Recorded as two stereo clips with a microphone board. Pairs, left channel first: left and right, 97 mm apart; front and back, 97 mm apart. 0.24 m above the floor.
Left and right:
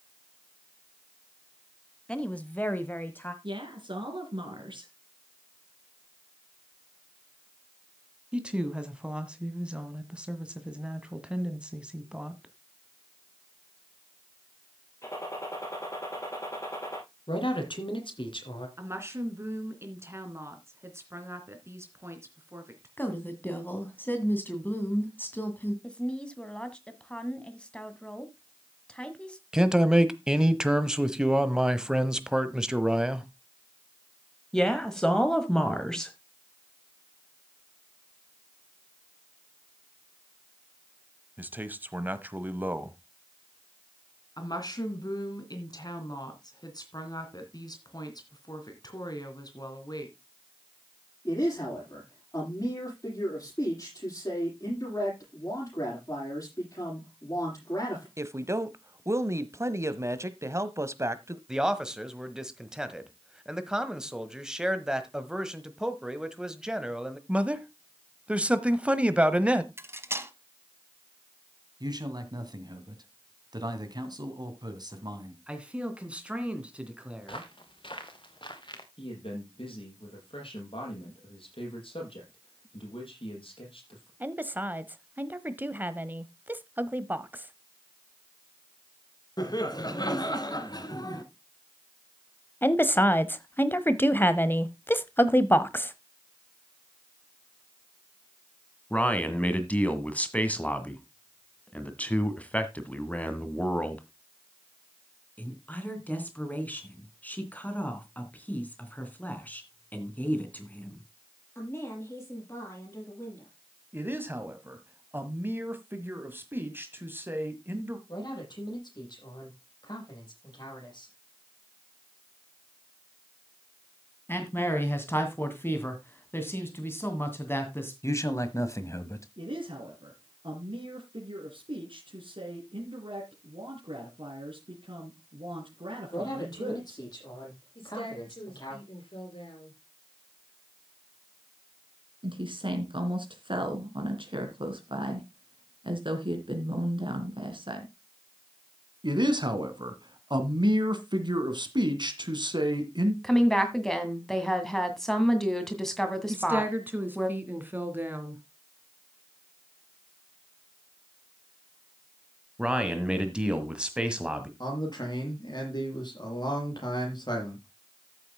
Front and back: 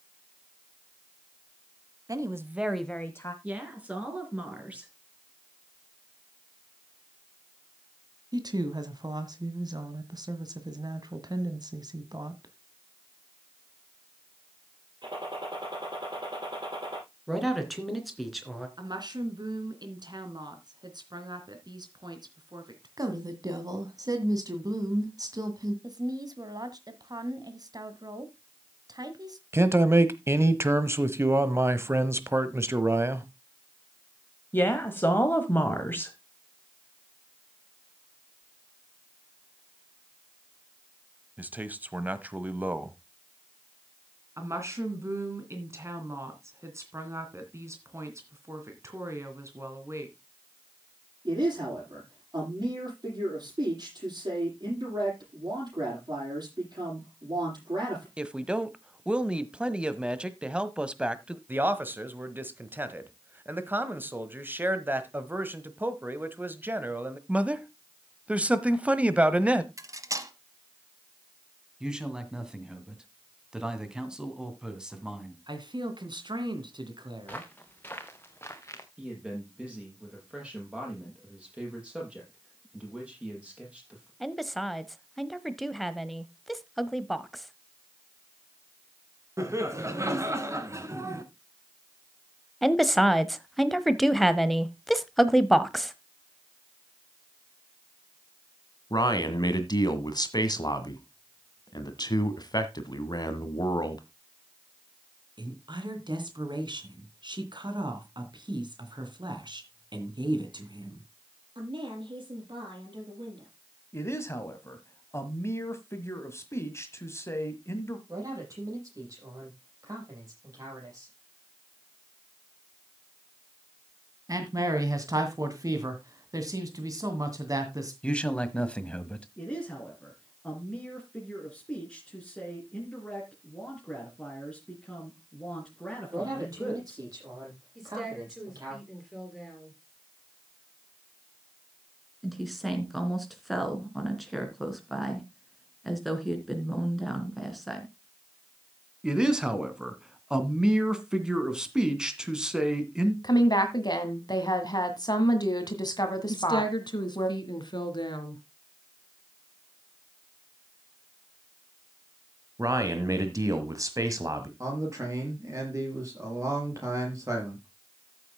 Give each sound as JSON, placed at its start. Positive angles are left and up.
{"t": 2.1, "sound": "a woman speaking", "azimuth_deg": 165, "distance_m": 1.2}
{"t": 3.4, "sound": "a woman speaking", "azimuth_deg": -105, "distance_m": 4.0}
{"t": 8.3, "sound": "a woman speaking", "azimuth_deg": -165, "distance_m": 1.7}
{"t": 15.0, "sound": "a gunshot", "azimuth_deg": 145, "distance_m": 6.0}
{"t": 17.3, "sound": "a man speaking", "azimuth_deg": 90, "distance_m": 3.0}
{"t": 18.8, "sound": "a woman speaking", "azimuth_deg": -150, "distance_m": 3.0}
{"t": 23.0, "sound": "a woman speaking", "azimuth_deg": 150, "distance_m": 2.0}
{"t": 25.8, "sound": "a woman speaking", "azimuth_deg": 165, "distance_m": 1.9}
{"t": 29.5, "sound": "a man speaking", "azimuth_deg": -165, "distance_m": 1.1}
{"t": 34.5, "sound": "a woman speaking", "azimuth_deg": 15, "distance_m": 1.4}
{"t": 41.4, "sound": "a man speaking", "azimuth_deg": -135, "distance_m": 1.0}
{"t": 44.4, "sound": "a woman speaking", "azimuth_deg": 125, "distance_m": 2.5}
{"t": 51.2, "sound": "a man speaking", "azimuth_deg": 140, "distance_m": 9.5}
{"t": 58.2, "sound": "a woman speaking", "azimuth_deg": -110, "distance_m": 1.1}
{"t": 61.5, "sound": "a man speaking", "azimuth_deg": -160, "distance_m": 1.4}
{"t": 67.3, "sound": "a man speaking", "azimuth_deg": -140, "distance_m": 1.0}
{"t": 69.8, "sound": "cutlery clinking", "azimuth_deg": -145, "distance_m": 1.0}
{"t": 71.8, "sound": "a man speaking", "azimuth_deg": -100, "distance_m": 2.5}
{"t": 75.5, "sound": "a man speaking", "azimuth_deg": -165, "distance_m": 2.5}
{"t": 77.2, "sound": "footsteps", "azimuth_deg": 75, "distance_m": 3.5}
{"t": 79.0, "sound": "a man speaking", "azimuth_deg": 100, "distance_m": 6.0}
{"t": 84.2, "sound": "a woman speaking", "azimuth_deg": -90, "distance_m": 0.9}
{"t": 89.4, "sound": "laughter", "azimuth_deg": 125, "distance_m": 2.0}
{"t": 92.6, "sound": "a woman speaking", "azimuth_deg": 90, "distance_m": 1.0}
{"t": 98.9, "sound": "a man speaking", "azimuth_deg": 20, "distance_m": 1.7}
{"t": 105.4, "sound": "a woman speaking", "azimuth_deg": 160, "distance_m": 3.0}
{"t": 111.5, "sound": "a woman speaking", "azimuth_deg": 150, "distance_m": 7.0}
{"t": 113.9, "sound": "a man speaking", "azimuth_deg": -40, "distance_m": 1.7}
{"t": 118.1, "sound": "a man speaking", "azimuth_deg": 130, "distance_m": 7.5}
{"t": 124.3, "sound": "a man speaking", "azimuth_deg": 145, "distance_m": 2.5}
{"t": 128.0, "sound": "a man speaking", "azimuth_deg": 70, "distance_m": 1.3}
{"t": 129.4, "sound": "a man speaking", "azimuth_deg": -80, "distance_m": 3.5}
{"t": 136.1, "sound": "a man speaking", "azimuth_deg": 130, "distance_m": 9.0}
{"t": 137.8, "sound": "a woman speaking", "azimuth_deg": 90, "distance_m": 6.0}
{"t": 142.2, "sound": "a woman speaking", "azimuth_deg": -90, "distance_m": 3.5}
{"t": 149.0, "sound": "a man speaking", "azimuth_deg": -100, "distance_m": 2.0}
{"t": 153.2, "sound": "a woman speaking", "azimuth_deg": 5, "distance_m": 2.0}
{"t": 156.3, "sound": "a woman speaking", "azimuth_deg": -25, "distance_m": 2.5}
{"t": 162.6, "sound": "a man speaking", "azimuth_deg": -165, "distance_m": 1.6}
{"t": 164.6, "sound": "a man speaking", "azimuth_deg": 125, "distance_m": 6.0}